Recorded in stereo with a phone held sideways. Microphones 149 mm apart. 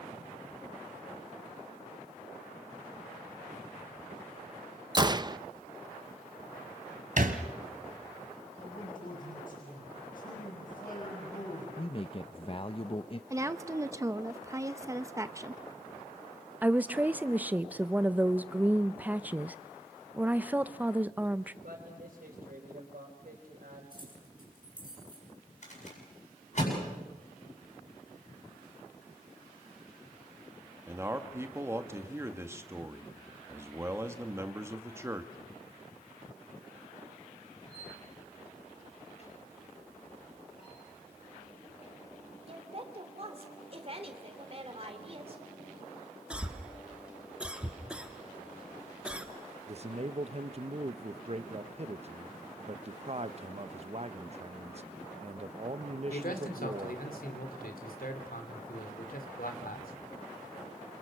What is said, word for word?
We may get valuable... Announced in a tone of pious satisfaction. I was tracing the shapes of one of those green patches when I felt Father's arm... Tr- and our people ought to hear this story, as well as the members of the church. This enabled him to move with great rapidity, but deprived him of his wagon trains and of all munitions. He dressed himself till he didn't see multitudes and stared upon her field with just black lads.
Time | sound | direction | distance
5.0 | a gunshot | 30° right (ahead or behind) | 0.5 m
7.2 | a thud | 60° right (ahead or behind) | 2 m
8.6 | a man speaking | 65° left (ahead or behind) | 7.5 m
11.8 | a man speaking | 35° left (ahead or behind) | 0.6 m
13.3 | a woman speaking | 20° right (ahead or behind) | 0.9 m
16.6 | a woman speaking | 10° right (ahead or behind) | 0.6 m
21.6 | a man speaking | 70° right (ahead or behind) | 4.5 m
23.9 | keys jangling | 70° left (ahead or behind) | 9 m
25.6 | a rattle | 55° left (ahead or behind) | 8.5 m
30.9 | a man speaking | 15° right (ahead or behind) | 1.6 m
37.6 | a squeak | 45° left (ahead or behind) | 7.5 m
42.5 | a woman speaking | 40° right (ahead or behind) | 3 m
46.3 | a cough | 10° right (ahead or behind) | 1.8 m
49.7 | a man speaking | 45° right (ahead or behind) | 0.8 m
56.1 | a man speaking | 75° left (ahead or behind) | 3 m